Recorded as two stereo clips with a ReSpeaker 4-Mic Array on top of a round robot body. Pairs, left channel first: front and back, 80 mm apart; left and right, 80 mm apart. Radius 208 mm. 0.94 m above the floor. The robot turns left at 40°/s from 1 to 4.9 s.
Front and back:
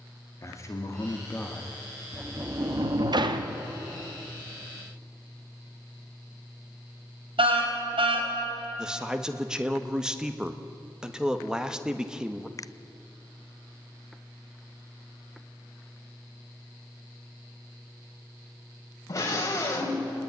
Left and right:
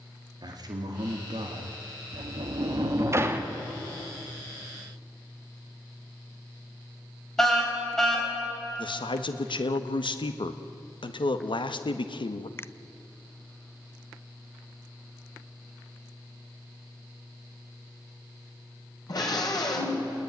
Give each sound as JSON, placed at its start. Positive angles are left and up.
{"t": 0.4, "sound": "a man speaking", "azimuth_deg": -55, "distance_m": 2.5}
{"t": 2.1, "sound": "a sliding door", "azimuth_deg": -105, "distance_m": 1.4}
{"t": 7.4, "sound": "a car horn", "azimuth_deg": 175, "distance_m": 4.0}
{"t": 8.8, "sound": "a man speaking", "azimuth_deg": 100, "distance_m": 1.6}
{"t": 12.6, "sound": "a finger snap", "azimuth_deg": 35, "distance_m": 0.8}
{"t": 19.1, "sound": "a scream", "azimuth_deg": 55, "distance_m": 6.0}